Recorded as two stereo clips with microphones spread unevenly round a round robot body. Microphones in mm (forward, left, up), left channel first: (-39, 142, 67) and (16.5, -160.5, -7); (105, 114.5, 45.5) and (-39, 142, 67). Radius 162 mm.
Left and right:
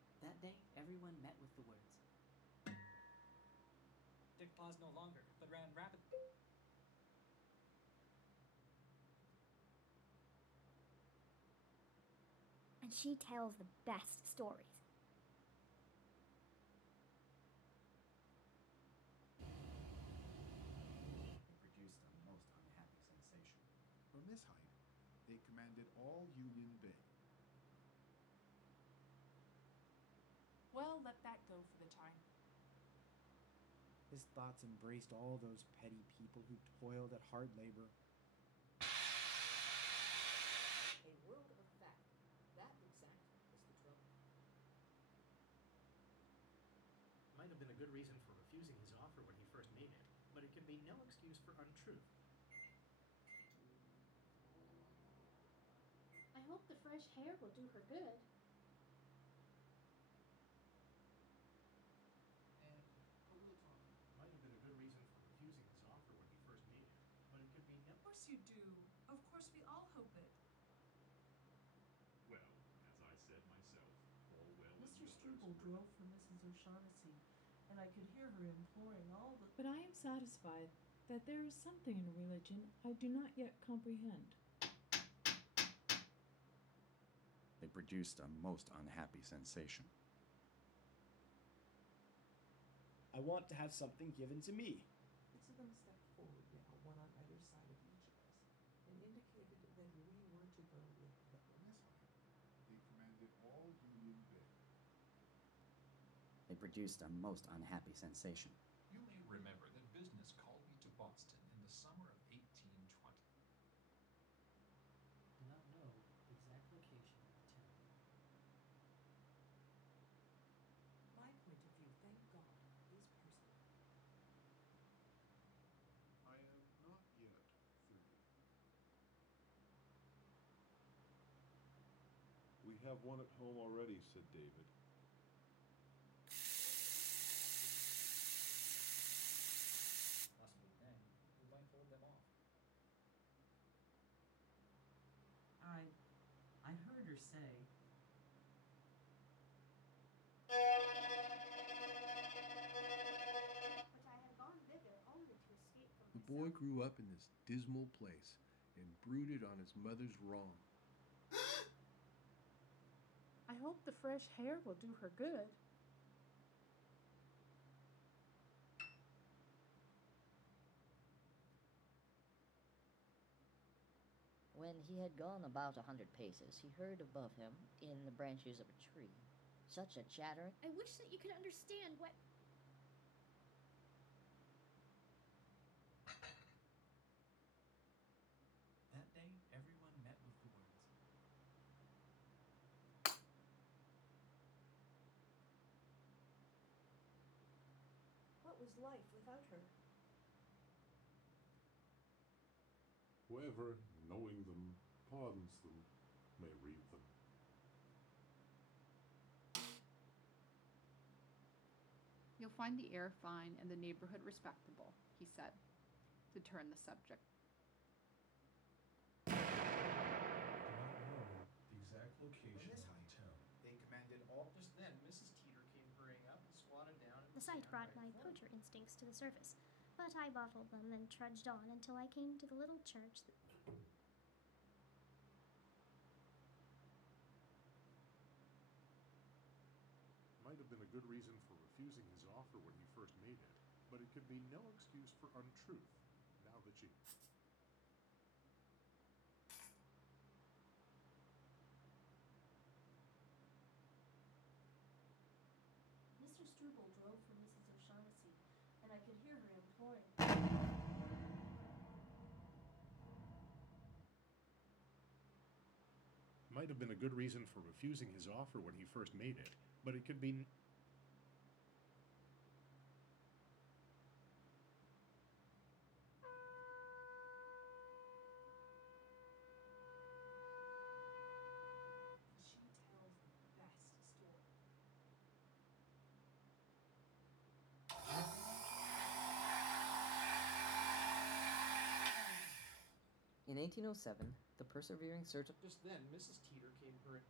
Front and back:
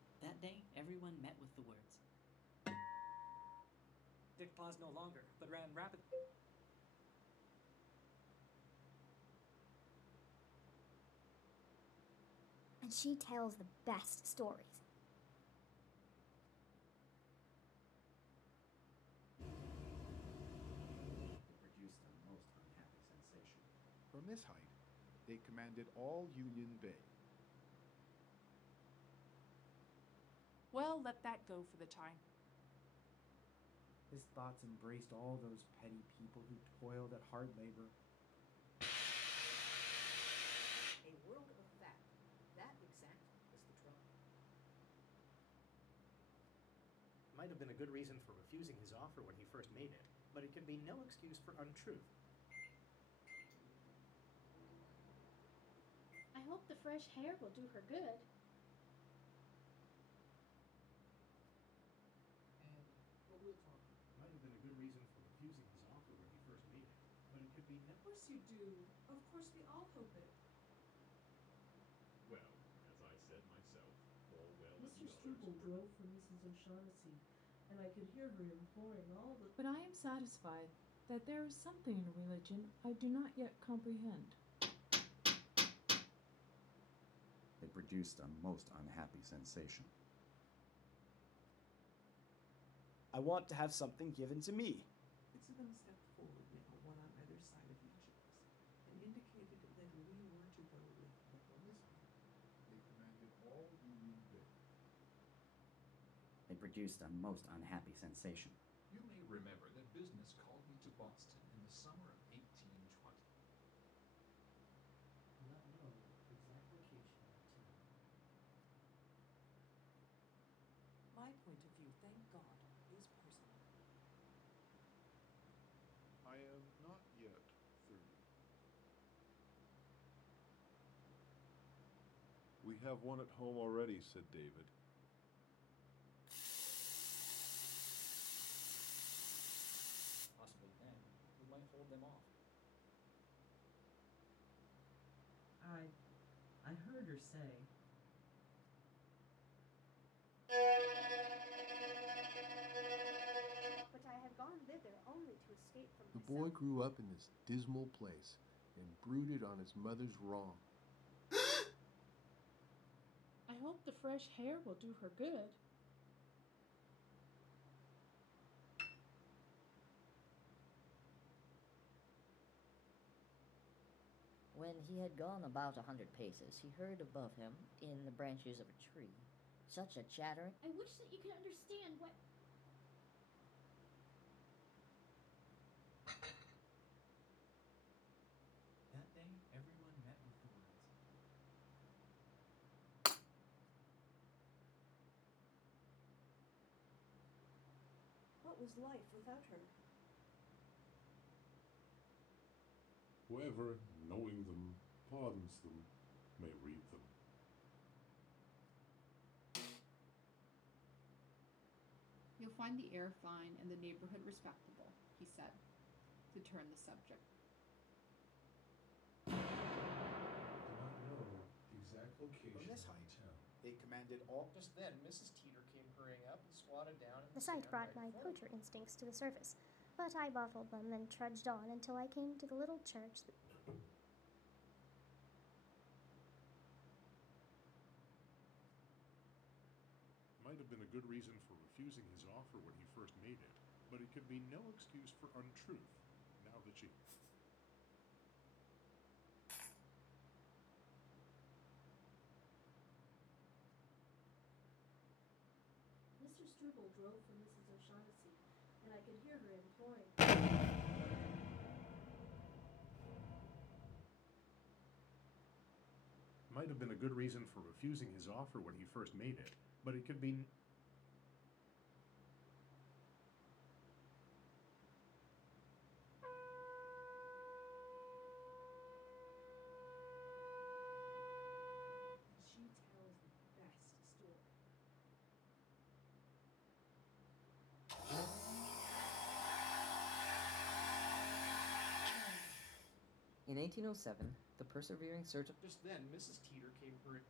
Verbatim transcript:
That day, everyone met with the words. Dick paused no longer, but ran rapidly. And she tells the best stories. It produced a most unhappy sensation. From this height, they commanded all Union Bay. Well, let that go for the time. His thoughts embraced all those petty people who toiled at hard labor. A world of fact. That exact is the trouble. Might have been a good reason for refusing his offer when he first made it, but it can be no excuse for untruth. I hope the fresh hair will do her good. And what we'll talk might have been a good reason for refusing his offer when he first made it, but it could be no. Of course you do. Of course we all hope it. Well, as I said myself, all well. Mister Struble drove for Missus O'Shaughnessy, and I could hear her imploring all the... But I am satisfied that there is something in religion I do not yet comprehend. They produced a most unhappy sensation. I want to have something given to me. Each of them stepped forward now, one on either side of each of us, and indicated that we were to go with the this one. They commanded all Union Bay. They produced a most unhappy sensation. You may remember that business called me to Boston in the summer of eighteen twenty. I do not know the exact location of the town. My point of view, thank God, is personal. I am not yet thirty. We have one at home already, said David. Possibly then, we might hold them off. I... I heard her say... But I had gone thither only to escape from The boy grew up in this dismal place and brooded on his mother's wrong. I hope the fresh hair will do her good. When he had gone about a hundred paces, he heard above him, in the branches of a tree, such a chattering. I wish that you could understand what... That day, everyone met with the words. What was life without her? Whoever, knowing them, pardons them, may read them. You'll find the air fine and the neighborhood respectable, he said, to turn the subject. I do not know the exact location of this height. Town. They commanded all... Just then, Missus Teeter came hurrying up and squatted down. The sight brought my poacher instincts to the surface, but I bottled them and trudged on until I came to the little church that... Might have been a good reason for refusing his offer when he first made it, but it could be no excuse for untruth, now that you... Mister Struble drove for Missus O'Shaughnessy, and I could hear her imploring. Might have been a good reason for refusing his offer when he first made it, but it could be... She tells the best story. In eighteen oh seven, the persevering search of... Just then, Missus Teeter came hurrying.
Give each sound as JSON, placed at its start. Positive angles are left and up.
{"t": 0.2, "sound": "a man speaking", "azimuth_deg": 15, "distance_m": 1.4}
{"t": 2.7, "sound": "a guitar", "azimuth_deg": 60, "distance_m": 1.3}
{"t": 4.4, "sound": "a man speaking", "azimuth_deg": 90, "distance_m": 1.5}
{"t": 6.1, "sound": "a cowbell", "azimuth_deg": -105, "distance_m": 4.5}
{"t": 12.8, "sound": "a woman speaking", "azimuth_deg": -25, "distance_m": 0.6}
{"t": 19.4, "sound": "a bird", "azimuth_deg": -75, "distance_m": 5.5}
{"t": 21.5, "sound": "a man speaking", "azimuth_deg": -55, "distance_m": 3.0}
{"t": 24.1, "sound": "a man speaking", "azimuth_deg": 80, "distance_m": 0.7}
{"t": 30.7, "sound": "a woman speaking", "azimuth_deg": 70, "distance_m": 0.9}
{"t": 34.1, "sound": "a man speaking", "azimuth_deg": -70, "distance_m": 0.6}
{"t": 38.8, "sound": "a hiss", "azimuth_deg": -55, "distance_m": 4.0}
{"t": 41.0, "sound": "a man speaking", "azimuth_deg": -10, "distance_m": 2.5}
{"t": 47.3, "sound": "a man speaking", "azimuth_deg": 50, "distance_m": 2.0}
{"t": 52.5, "sound": "a microwave", "azimuth_deg": -10, "distance_m": 2.0}
{"t": 56.3, "sound": "a woman speaking", "azimuth_deg": 20, "distance_m": 1.6}
{"t": 62.6, "sound": "a man speaking", "azimuth_deg": -110, "distance_m": 3.0}
{"t": 64.1, "sound": "a man speaking", "azimuth_deg": -90, "distance_m": 4.0}
{"t": 68.0, "sound": "a woman speaking", "azimuth_deg": -110, "distance_m": 2.5}
{"t": 72.3, "sound": "a man speaking", "azimuth_deg": -105, "distance_m": 5.0}
{"t": 74.8, "sound": "a woman speaking", "azimuth_deg": -60, "distance_m": 3.0}
{"t": 79.6, "sound": "a woman speaking", "azimuth_deg": 160, "distance_m": 0.8}
{"t": 84.6, "sound": "hammering", "azimuth_deg": 115, "distance_m": 1.2}
{"t": 87.6, "sound": "a man speaking", "azimuth_deg": -140, "distance_m": 0.6}
{"t": 93.1, "sound": "a man speaking", "azimuth_deg": 30, "distance_m": 0.9}
{"t": 95.3, "sound": "a woman speaking", "azimuth_deg": -5, "distance_m": 1.7}
{"t": 101.5, "sound": "a man speaking", "azimuth_deg": -70, "distance_m": 4.0}
{"t": 106.5, "sound": "a man speaking", "azimuth_deg": -115, "distance_m": 0.7}
{"t": 108.9, "sound": "a man speaking", "azimuth_deg": -75, "distance_m": 2.5}
{"t": 115.4, "sound": "a man speaking", "azimuth_deg": -135, "distance_m": 1.7}
{"t": 121.1, "sound": "a woman speaking", "azimuth_deg": 40, "distance_m": 2.5}
{"t": 126.2, "sound": "a man speaking", "azimuth_deg": 65, "distance_m": 1.9}
{"t": 132.6, "sound": "a man speaking", "azimuth_deg": 20, "distance_m": 0.9}
{"t": 136.3, "sound": "a running tap", "azimuth_deg": -55, "distance_m": 0.6}
{"t": 140.4, "sound": "a man speaking", "azimuth_deg": 35, "distance_m": 3.0}
{"t": 145.6, "sound": "a woman speaking", "azimuth_deg": -95, "distance_m": 4.5}
{"t": 150.5, "sound": "a violin", "azimuth_deg": 160, "distance_m": 0.7}
{"t": 153.9, "sound": "a woman speaking", "azimuth_deg": 55, "distance_m": 1.6}
{"t": 156.1, "sound": "a man speaking", "azimuth_deg": 145, "distance_m": 0.6}
{"t": 161.3, "sound": "a gasp", "azimuth_deg": 80, "distance_m": 0.7}
{"t": 163.5, "sound": "a woman speaking", "azimuth_deg": -165, "distance_m": 0.8}
{"t": 168.8, "sound": "a piano", "azimuth_deg": 30, "distance_m": 2.0}
{"t": 174.5, "sound": "a man speaking", "azimuth_deg": -35, "distance_m": 0.6}
{"t": 180.6, "sound": "a woman speaking", "azimuth_deg": -130, "distance_m": 1.0}
{"t": 186.1, "sound": "dishes clattering", "azimuth_deg": 110, "distance_m": 2.5}
{"t": 188.9, "sound": "a man speaking", "azimuth_deg": -85, "distance_m": 3.0}
{"t": 193.1, "sound": "breaking glass", "azimuth_deg": 105, "distance_m": 1.8}
{"t": 198.4, "sound": "a woman speaking", "azimuth_deg": 10, "distance_m": 2.5}
{"t": 203.3, "sound": "a man speaking", "azimuth_deg": 5, "distance_m": 1.3}
{"t": 209.6, "sound": "a snare drum", "azimuth_deg": -30, "distance_m": 0.7}
{"t": 212.4, "sound": "a woman speaking", "azimuth_deg": -160, "distance_m": 0.8}
{"t": 219.3, "sound": "an explosion", "azimuth_deg": -135, "distance_m": 0.6}
{"t": 220.7, "sound": "a man speaking", "azimuth_deg": -55, "distance_m": 3.5}
{"t": 222.5, "sound": "a man speaking", "azimuth_deg": 40, "distance_m": 3.0}
{"t": 224.5, "sound": "a man speaking", "azimuth_deg": 45, "distance_m": 3.5}
{"t": 227.3, "sound": "a woman speaking", "azimuth_deg": 105, "distance_m": 0.6}
{"t": 233.4, "sound": "a squeak", "azimuth_deg": -60, "distance_m": 4.0}
{"t": 240.4, "sound": "a man speaking", "azimuth_deg": -10, "distance_m": 1.0}
{"t": 247.0, "sound": "writing", "azimuth_deg": -90, "distance_m": 2.0}
{"t": 249.5, "sound": "a dropped coin", "azimuth_deg": 70, "distance_m": 1.3}
{"t": 256.2, "sound": "a woman speaking", "azimuth_deg": -65, "distance_m": 4.5}
{"t": 260.2, "sound": "an explosion", "azimuth_deg": 25, "distance_m": 0.8}
{"t": 266.5, "sound": "a man speaking", "azimuth_deg": -65, "distance_m": 0.7}
{"t": 269.4, "sound": "a finger snap", "azimuth_deg": -95, "distance_m": 4.5}
{"t": 276.2, "sound": "a trumpet", "azimuth_deg": 85, "distance_m": 1.3}
{"t": 282.3, "sound": "a woman speaking", "azimuth_deg": -90, "distance_m": 5.0}
{"t": 287.9, "sound": "a blender", "azimuth_deg": -75, "distance_m": 4.0}
{"t": 293.5, "sound": "a man speaking", "azimuth_deg": -165, "distance_m": 0.6}
{"t": 295.6, "sound": "a man speaking", "azimuth_deg": -15, "distance_m": 2.0}